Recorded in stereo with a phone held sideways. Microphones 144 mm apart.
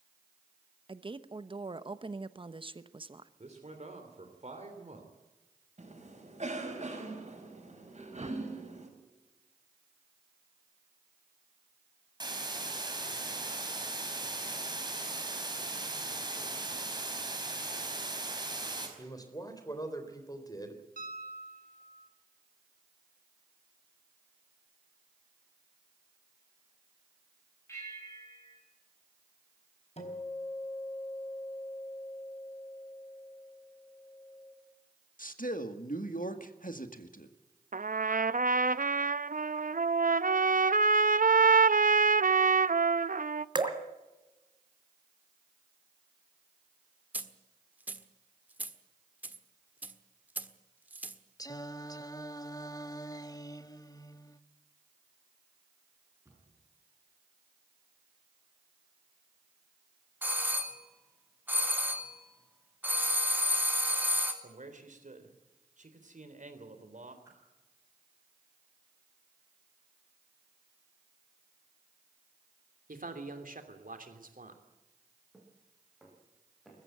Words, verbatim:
A gate or door opening upon the street was locked. This went on for five months. We must watch what other people did. Still, New York hesitated. Time. From where she stood, she could see an angle of a lock. He found a young shepherd watching his flock.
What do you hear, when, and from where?
0.9 s a woman speaking: 35° right (ahead or behind), 1.0 m
3.4 s a man speaking: 50° right (ahead or behind), 3 m
5.8 s a cough: 50° right (ahead or behind), 6 m
8.1 s a whoosh: 45° right (ahead or behind), 1.4 m
12.2 s a hiss: 30° right (ahead or behind), 4.5 m
19.0 s a man speaking: 25° left (ahead or behind), 3.5 m
21.0 s a piano: 80° right, 4 m
27.7 s a bell: 20° left (ahead or behind), 9.5 m
30.0 s a guitar: 50° left (ahead or behind), 4.5 m
35.2 s a man speaking: 70° left (ahead or behind), 1.8 m
37.7 s a trumpet: 70° right (ahead or behind), 0.6 m
43.5 s dripping: 35° right (ahead or behind), 1.9 m
47.1 s a dropped coin: 10° right (ahead or behind), 1.4 m
51.4 s singing: 25° left (ahead or behind), 0.8 m
56.2 s a cupboard door: 20° right (ahead or behind), 8 m
60.2 s a doorbell: 10° right (ahead or behind), 2.5 m
64.4 s a man speaking: 60° right (ahead or behind), 3 m
67.2 s a whoosh: 20° right (ahead or behind), 8 m
72.9 s a man speaking: 70° right (ahead or behind), 3 m
75.3 s footsteps: 10° right (ahead or behind), 9.5 m; by 76.9 s 5° left (ahead or behind), 10 m